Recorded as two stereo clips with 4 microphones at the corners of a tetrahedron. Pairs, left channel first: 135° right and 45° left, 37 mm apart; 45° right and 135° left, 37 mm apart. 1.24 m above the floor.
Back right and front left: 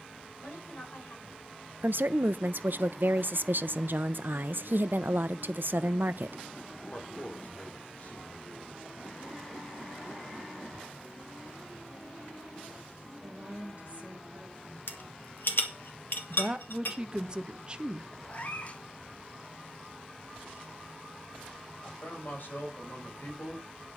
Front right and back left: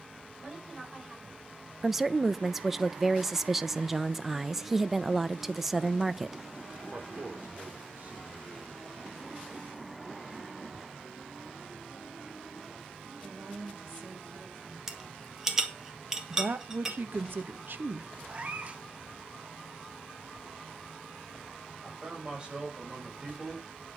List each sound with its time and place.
0.4 s a woman speaking: 150° right, 5.5 m
1.8 s a woman speaking: 55° left, 0.8 m
6.9 s a man speaking: 175° left, 3 m
13.2 s a woman speaking: 100° left, 3 m
14.9 s a rattle: 150° right, 2 m
16.3 s a woman speaking: 110° left, 1.2 m
18.3 s a cat meowing: 175° right, 1.2 m
21.8 s a man speaking: 160° right, 6 m